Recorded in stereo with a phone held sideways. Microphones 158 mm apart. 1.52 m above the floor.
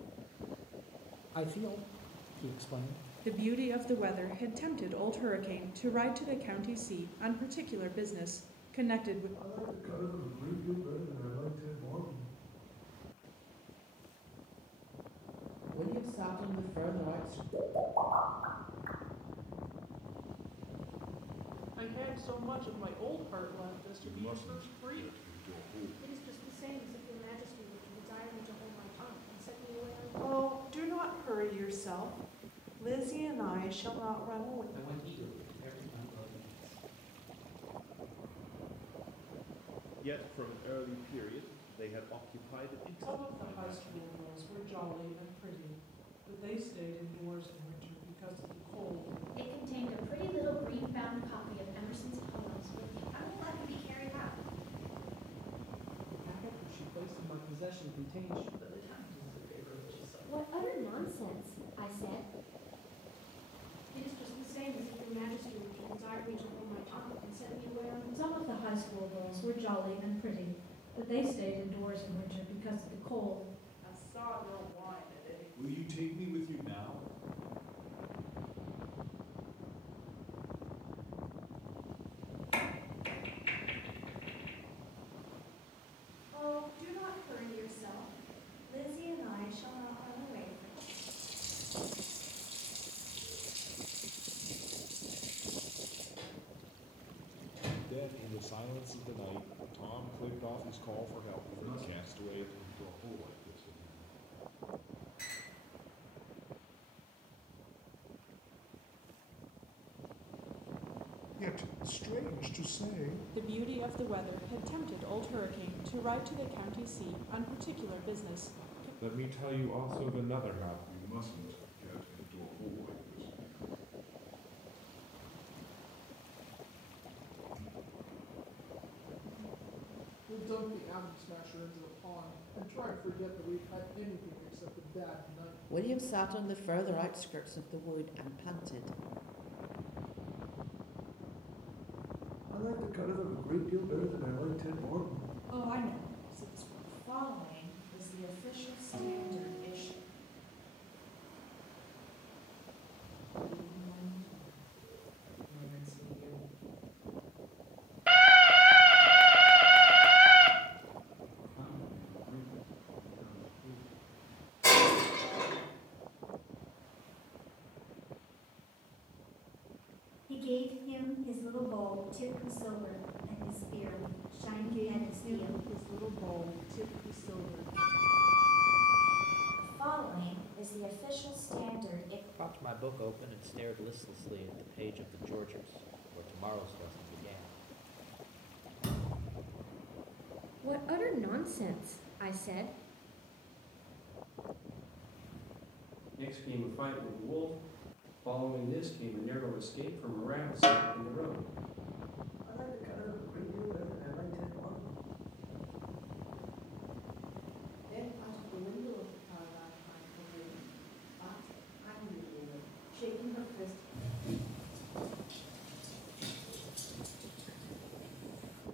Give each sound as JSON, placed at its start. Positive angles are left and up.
{"t": 1.3, "sound": "a man speaking", "side_deg": 40, "distance_m": 0.6}
{"t": 3.2, "sound": "a woman speaking", "side_deg": -70, "distance_m": 0.6}
{"t": 9.4, "sound": "a man speaking", "side_deg": -15, "distance_m": 1.8}
{"t": 15.7, "sound": "a woman speaking", "side_deg": -60, "distance_m": 0.9}
{"t": 17.5, "sound": "a pop", "side_deg": -65, "distance_m": 2.0}
{"t": 21.8, "sound": "a woman speaking", "side_deg": -30, "distance_m": 0.9}
{"t": 24.0, "sound": "a man speaking", "side_deg": -50, "distance_m": 0.8}
{"t": 26.0, "sound": "a woman speaking", "side_deg": -20, "distance_m": 0.8}
{"t": 30.2, "sound": "a woman speaking", "side_deg": -5, "distance_m": 1.5}
{"t": 34.7, "sound": "a man speaking", "side_deg": 35, "distance_m": 1.7}
{"t": 40.0, "sound": "a man speaking", "side_deg": 60, "distance_m": 0.5}
{"t": 43.0, "sound": "a woman speaking", "side_deg": -30, "distance_m": 2.0}
{"t": 49.4, "sound": "a woman speaking", "side_deg": 85, "distance_m": 2.5}
{"t": 53.1, "sound": "a woman speaking", "side_deg": 75, "distance_m": 3.5}
{"t": 56.1, "sound": "a man speaking", "side_deg": -50, "distance_m": 0.7}
{"t": 58.6, "sound": "a man speaking", "side_deg": 30, "distance_m": 1.3}
{"t": 60.3, "sound": "a woman speaking", "side_deg": 35, "distance_m": 0.8}
{"t": 63.9, "sound": "a woman speaking", "side_deg": 25, "distance_m": 3.0}
{"t": 68.1, "sound": "a woman speaking", "side_deg": 80, "distance_m": 2.0}
{"t": 73.8, "sound": "a woman speaking", "side_deg": 75, "distance_m": 3.0}
{"t": 75.6, "sound": "a man speaking", "side_deg": -20, "distance_m": 1.6}
{"t": 82.5, "sound": "a crack", "side_deg": 35, "distance_m": 1.4}
{"t": 86.3, "sound": "a woman speaking", "side_deg": -65, "distance_m": 2.0}
{"t": 90.8, "sound": "a running tap", "side_deg": -35, "distance_m": 1.0}
{"t": 96.2, "sound": "a microwave", "side_deg": -40, "distance_m": 1.7}
{"t": 97.9, "sound": "a man speaking", "side_deg": 40, "distance_m": 0.5}
{"t": 101.5, "sound": "a man speaking", "side_deg": -30, "distance_m": 0.8}
{"t": 105.2, "sound": "a clink", "side_deg": 80, "distance_m": 2.5}
{"t": 111.4, "sound": "a man speaking", "side_deg": 60, "distance_m": 0.7}
{"t": 113.3, "sound": "a woman speaking", "side_deg": -35, "distance_m": 0.6}
{"t": 119.0, "sound": "a man speaking", "side_deg": -50, "distance_m": 0.6}
{"t": 120.9, "sound": "a man speaking", "side_deg": 70, "distance_m": 2.5}
{"t": 127.5, "sound": "a squeak", "side_deg": -20, "distance_m": 0.8}
{"t": 130.3, "sound": "a woman speaking", "side_deg": 35, "distance_m": 0.9}
{"t": 135.7, "sound": "a woman speaking", "side_deg": 60, "distance_m": 0.6}
{"t": 142.5, "sound": "a man speaking", "side_deg": -65, "distance_m": 1.3}
{"t": 145.5, "sound": "a woman speaking", "side_deg": -35, "distance_m": 1.4}
{"t": 146.8, "sound": "a woman speaking", "side_deg": 70, "distance_m": 2.0}
{"t": 148.9, "sound": "a guitar", "side_deg": -45, "distance_m": 2.0}
{"t": 153.4, "sound": "a woman speaking", "side_deg": 85, "distance_m": 2.5}
{"t": 158.1, "sound": "a scream", "side_deg": -10, "distance_m": 0.6}
{"t": 161.4, "sound": "a man speaking", "side_deg": 60, "distance_m": 2.5}
{"t": 164.6, "sound": "breaking glass", "side_deg": 20, "distance_m": 1.5}
{"t": 170.3, "sound": "a woman speaking", "side_deg": 35, "distance_m": 2.5}
{"t": 174.6, "sound": "a woman speaking", "side_deg": 0, "distance_m": 0.6}
{"t": 177.7, "sound": "a flute", "side_deg": 60, "distance_m": 3.0}
{"t": 179.6, "sound": "a woman speaking", "side_deg": -30, "distance_m": 1.7}
{"t": 182.3, "sound": "a man speaking", "side_deg": -50, "distance_m": 0.5}
{"t": 188.8, "sound": "a thud", "side_deg": 70, "distance_m": 3.0}
{"t": 190.6, "sound": "a woman speaking", "side_deg": -80, "distance_m": 0.6}
{"t": 196.2, "sound": "a man speaking", "side_deg": 25, "distance_m": 2.0}
{"t": 200.6, "sound": "a snare drum", "side_deg": 45, "distance_m": 0.6}
{"t": 202.4, "sound": "a man speaking", "side_deg": 85, "distance_m": 3.0}
{"t": 207.9, "sound": "a woman speaking", "side_deg": 80, "distance_m": 3.0}
{"t": 213.9, "sound": "running footsteps", "side_deg": 60, "distance_m": 3.5}